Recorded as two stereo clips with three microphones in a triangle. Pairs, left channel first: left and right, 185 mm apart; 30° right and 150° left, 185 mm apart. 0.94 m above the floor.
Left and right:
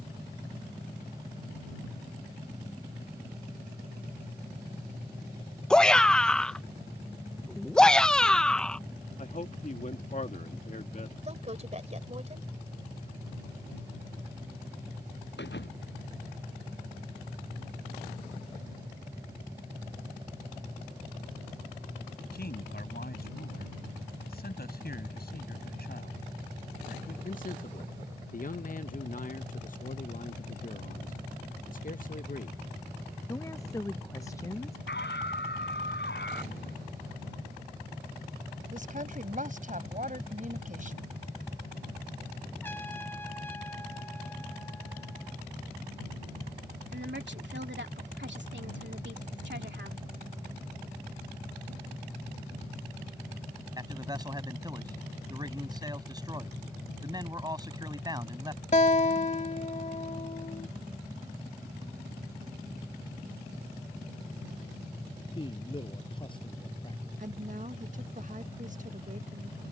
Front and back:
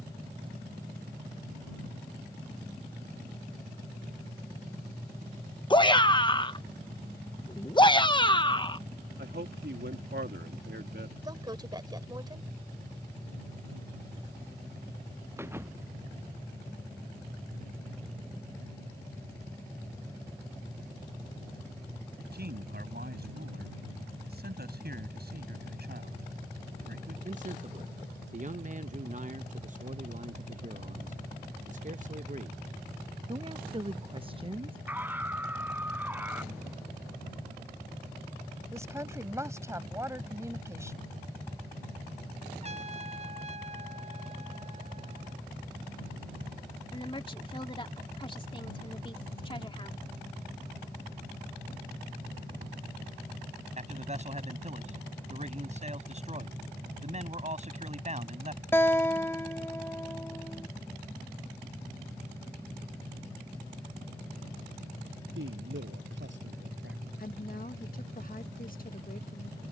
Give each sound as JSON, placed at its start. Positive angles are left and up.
{"t": 5.7, "sound": "a shout", "azimuth_deg": 10}
{"t": 9.2, "sound": "a man speaking", "azimuth_deg": 130}
{"t": 11.2, "sound": "a woman speaking", "azimuth_deg": -140}
{"t": 15.4, "sound": "a thud", "azimuth_deg": 75}
{"t": 22.2, "sound": "a man speaking", "azimuth_deg": 120}
{"t": 27.2, "sound": "a man speaking", "azimuth_deg": 115}
{"t": 33.3, "sound": "a woman speaking", "azimuth_deg": 140}
{"t": 34.9, "sound": "a scream", "azimuth_deg": 70}
{"t": 38.7, "sound": "a woman speaking", "azimuth_deg": -135}
{"t": 42.6, "sound": "a trumpet", "azimuth_deg": 160}
{"t": 46.9, "sound": "a woman speaking", "azimuth_deg": -90}
{"t": 53.8, "sound": "a man speaking", "azimuth_deg": -160}
{"t": 58.7, "sound": "a guitar", "azimuth_deg": 45}
{"t": 65.3, "sound": "a man speaking", "azimuth_deg": 155}
{"t": 67.2, "sound": "a woman speaking", "azimuth_deg": -55}